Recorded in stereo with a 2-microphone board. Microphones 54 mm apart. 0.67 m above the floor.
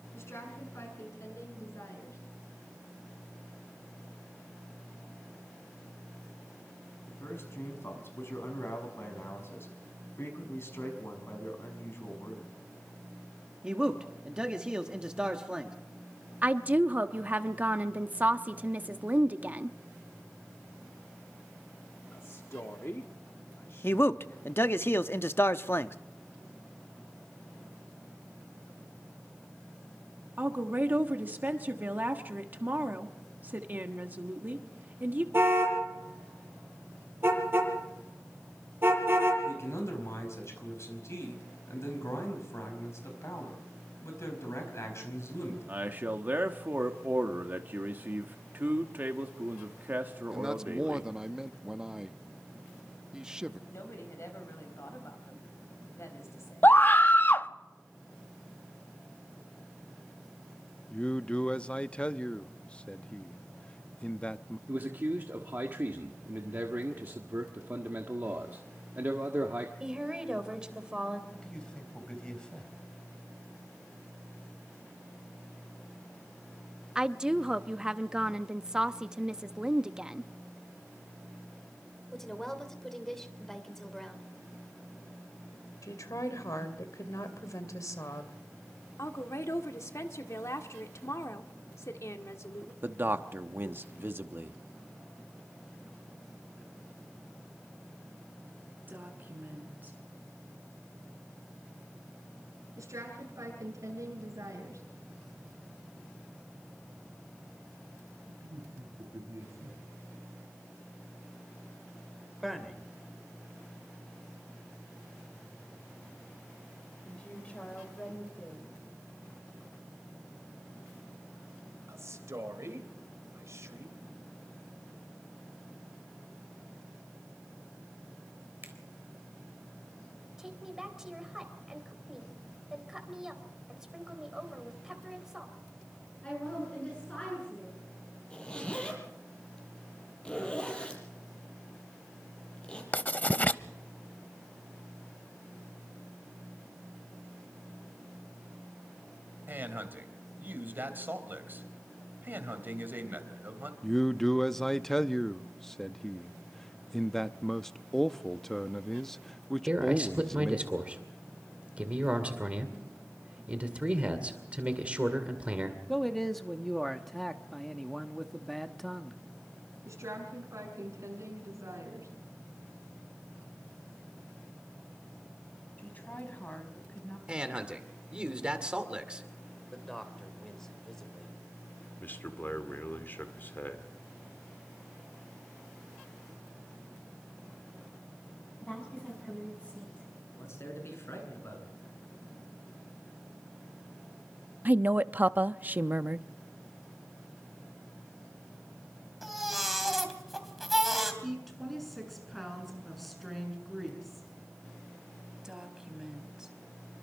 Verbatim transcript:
distracted by contending desires. The first dream thoughts, which are unraveled by analysis, frequently strike one by their unusual wording. He whooped and dug his heels into Star's flanks. I do hope you haven't gone and been saucy to Missus Lind again. A story? He whooped and dug his heels into Star's flanks. I'll go right over to Spencerville after it tomorrow, said Anne resolutely, and you... They can undermine such cliffs indeed, and then grind the fragments to powder, but their direct action is limited. I shall therefore order that you receive two tablespoons of castor oil daily. And that's more than I meant when I... He shivered. Nobody had ever really thought about them, that is to say. You do as I tell you, said he. In that... He was accused of high treason in endeavoring to subvert the fundamental laws, and of other high... He hurried over to the fallen... What do you think will be the effect? I do hope you haven't gone and been saucy to Missus Lind again. Put in a well-buttered pudding dish and bake until brown. She tried hard, but could not prevent a sob. I'll go right over to Spencerville after it tomorrow, said Anne resolutely. The doctor winced visibly. Document. Distracted by contending desires. Burning. Dear child Renfield. A story? I shriek. Take me back to your hut and cook me, then cut me up and sprinkle me over with pepper and salt. I will in disguise you. Panhunting, used at salt licks. Panhunting is a method of hunting. You do as I tell you, said he, in that most awful tone of his, which Here I split my discourse. Give me your arm, Sophronia, into three heads to make it shorter and plainer. So it is when you are attacked by anyone with a bad tongue. Distracted by contending desires. She tried hard, but could not... Panhunting, used at salt licks. The doctor winced visibly. Mister Blair really shook his head. That is a permanent seat. What's there to be frightened about? I know it, Papa, she murmured. Eat twenty-six pounds of strained grease. Document.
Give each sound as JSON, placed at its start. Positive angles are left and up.
{"t": 0.1, "sound": "a woman speaking", "side_deg": 50, "distance_m": 7.0}
{"t": 7.1, "sound": "a man speaking", "side_deg": 45, "distance_m": 5.5}
{"t": 13.6, "sound": "a man speaking", "side_deg": -15, "distance_m": 1.4}
{"t": 16.4, "sound": "a woman speaking", "side_deg": -30, "distance_m": 0.9}
{"t": 22.1, "sound": "a man speaking", "side_deg": 50, "distance_m": 1.4}
{"t": 23.8, "sound": "a man speaking", "side_deg": 45, "distance_m": 0.8}
{"t": 30.4, "sound": "a woman speaking", "side_deg": -35, "distance_m": 1.4}
{"t": 35.3, "sound": "a car horn", "side_deg": -40, "distance_m": 7.0}
{"t": 39.4, "sound": "a man speaking", "side_deg": 55, "distance_m": 5.0}
{"t": 45.7, "sound": "a man speaking", "side_deg": -35, "distance_m": 1.4}
{"t": 50.3, "sound": "a man speaking", "side_deg": -10, "distance_m": 0.8}
{"t": 53.7, "sound": "a woman speaking", "side_deg": 55, "distance_m": 4.0}
{"t": 56.6, "sound": "a scream", "side_deg": 35, "distance_m": 0.7}
{"t": 60.9, "sound": "a man speaking", "side_deg": 20, "distance_m": 0.6}
{"t": 64.7, "sound": "a man speaking", "side_deg": -40, "distance_m": 1.5}
{"t": 69.8, "sound": "a woman speaking", "side_deg": -15, "distance_m": 2.5}
{"t": 71.3, "sound": "a man speaking", "side_deg": 15, "distance_m": 4.0}
{"t": 77.0, "sound": "a woman speaking", "side_deg": -15, "distance_m": 0.6}
{"t": 82.1, "sound": "a woman speaking", "side_deg": 5, "distance_m": 3.0}
{"t": 85.8, "sound": "a woman speaking", "side_deg": 75, "distance_m": 2.5}
{"t": 89.0, "sound": "a woman speaking", "side_deg": 60, "distance_m": 1.7}
{"t": 92.8, "sound": "a man speaking", "side_deg": -40, "distance_m": 1.0}
{"t": 98.9, "sound": "a woman speaking", "side_deg": -35, "distance_m": 6.5}
{"t": 102.8, "sound": "a woman speaking", "side_deg": -70, "distance_m": 8.5}
{"t": 108.3, "sound": "a man speaking", "side_deg": -80, "distance_m": 8.0}
{"t": 112.4, "sound": "a man speaking", "side_deg": 0, "distance_m": 3.0}
{"t": 117.0, "sound": "a woman speaking", "side_deg": 25, "distance_m": 3.5}
{"t": 121.9, "sound": "a man speaking", "side_deg": -60, "distance_m": 3.5}
{"t": 128.6, "sound": "a finger snap", "side_deg": -40, "distance_m": 3.5}
{"t": 130.4, "sound": "a woman speaking", "side_deg": -10, "distance_m": 3.5}
{"t": 136.2, "sound": "a woman speaking", "side_deg": 20, "distance_m": 9.5}
{"t": 138.3, "sound": "a zipper", "side_deg": 20, "distance_m": 5.5}
{"t": 142.9, "sound": "writing", "side_deg": 30, "distance_m": 0.6}
{"t": 149.5, "sound": "a man speaking", "side_deg": -35, "distance_m": 3.0}
{"t": 153.8, "sound": "a man speaking", "side_deg": 5, "distance_m": 0.5}
{"t": 159.7, "sound": "a man speaking", "side_deg": -25, "distance_m": 2.0}
{"t": 165.9, "sound": "a man speaking", "side_deg": 5, "distance_m": 0.9}
{"t": 169.8, "sound": "a woman speaking", "side_deg": -60, "distance_m": 8.5}
{"t": 175.8, "sound": "a woman speaking", "side_deg": 30, "distance_m": 4.0}
{"t": 177.3, "sound": "a man speaking", "side_deg": -15, "distance_m": 2.5}
{"t": 179.7, "sound": "a man speaking", "side_deg": 10, "distance_m": 3.5}
{"t": 182.0, "sound": "a man speaking", "side_deg": 35, "distance_m": 2.0}
{"t": 188.6, "sound": "a woman speaking", "side_deg": 20, "distance_m": 6.5}
{"t": 190.4, "sound": "a man speaking", "side_deg": 50, "distance_m": 6.5}
{"t": 194.7, "sound": "a woman speaking", "side_deg": -30, "distance_m": 0.6}
{"t": 199.2, "sound": "a baby crying", "side_deg": 0, "distance_m": 3.0}
{"t": 201.2, "sound": "a woman speaking", "side_deg": 0, "distance_m": 7.5}
{"t": 205.4, "sound": "a woman speaking", "side_deg": -10, "distance_m": 4.0}